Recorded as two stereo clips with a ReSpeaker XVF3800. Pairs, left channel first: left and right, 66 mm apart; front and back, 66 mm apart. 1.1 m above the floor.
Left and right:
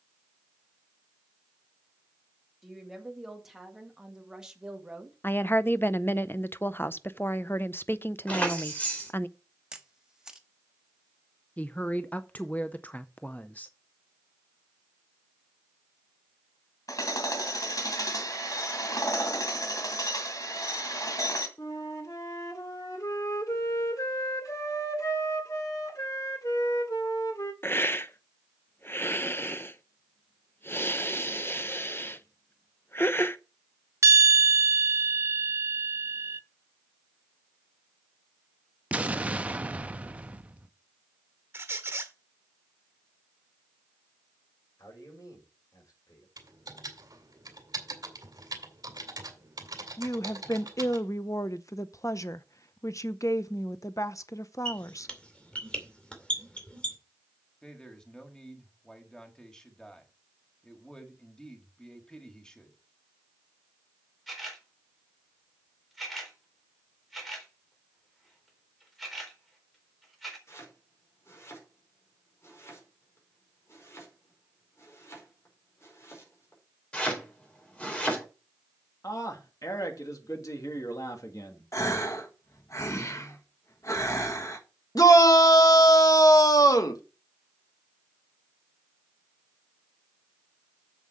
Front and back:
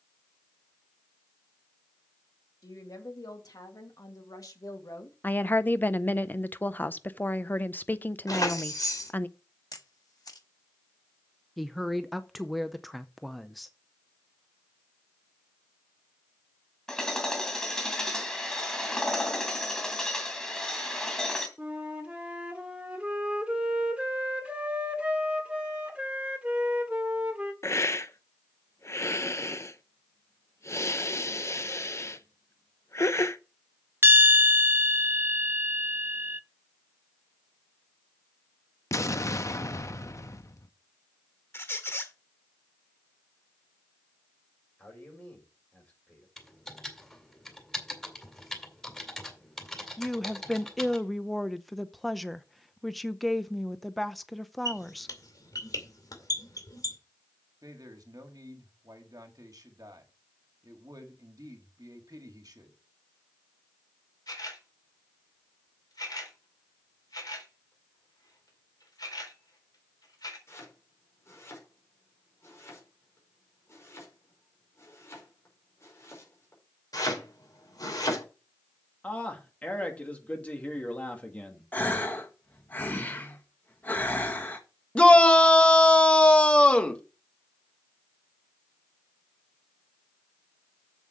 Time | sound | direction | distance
2.6 | a woman speaking | 5° right | 2.5 m
5.2 | a woman speaking | 50° left | 0.6 m
8.3 | keys jangling | 20° left | 3.5 m
9.7 | a camera shutter | 10° right | 1.2 m
11.6 | a woman speaking | 90° left | 0.6 m
16.9 | hammering | 80° left | 2 m
21.6 | a flute | 110° left | 1.6 m
27.6 | a hiss | 40° left | 0.6 m
34.0 | a bell | 125° right | 0.5 m
38.9 | an explosion | 25° right | 0.6 m
41.5 | a squeak | 45° right | 1.3 m
44.8 | a man speaking | 65° left | 6 m
46.4 | typing on a keyboard | 80° right | 2 m
50.0 | a woman speaking | 90° left | 0.6 m
54.6 | a squeak | 15° left | 2.5 m
57.6 | a man speaking | 165° left | 2 m
64.3 | a camera shutter | straight ahead | 4 m
70.5 | chopping | 45° left | 4.5 m
76.9 | chopping | 20° left | 5 m
79.0 | a man speaking | 70° left | 2 m
81.7 | a gasp | 60° left | 1.6 m
85.0 | a shout | 70° left | 1.2 m